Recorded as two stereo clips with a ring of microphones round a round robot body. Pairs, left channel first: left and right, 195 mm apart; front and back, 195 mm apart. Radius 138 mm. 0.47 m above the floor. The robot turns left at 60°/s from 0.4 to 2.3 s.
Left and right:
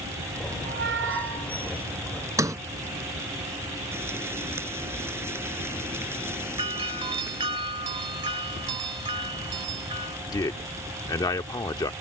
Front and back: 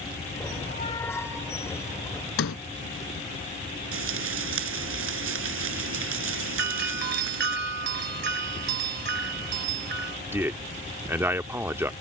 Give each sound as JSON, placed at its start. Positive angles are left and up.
{"t": 0.6, "sound": "a squeak", "azimuth_deg": -55}
{"t": 2.4, "sound": "a sliding door", "azimuth_deg": -15}
{"t": 3.9, "sound": "frying", "azimuth_deg": -170}
{"t": 6.6, "sound": "a doorbell", "azimuth_deg": -155}
{"t": 10.3, "sound": "a man speaking", "azimuth_deg": 125}